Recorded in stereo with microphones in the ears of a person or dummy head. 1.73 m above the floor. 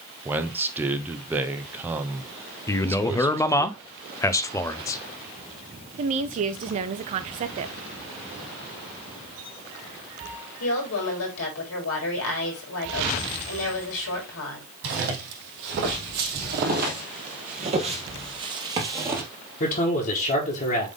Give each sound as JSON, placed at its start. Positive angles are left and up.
{"t": 0.2, "sound": "a man speaking", "side_deg": -10, "distance_m": 0.9}
{"t": 2.7, "sound": "a man speaking", "side_deg": 20, "distance_m": 0.5}
{"t": 6.0, "sound": "a woman speaking", "side_deg": -35, "distance_m": 0.5}
{"t": 10.6, "sound": "a woman speaking", "side_deg": 80, "distance_m": 3.5}
{"t": 14.8, "sound": "footsteps", "side_deg": -65, "distance_m": 4.0}
{"t": 19.6, "sound": "a man speaking", "side_deg": 50, "distance_m": 1.7}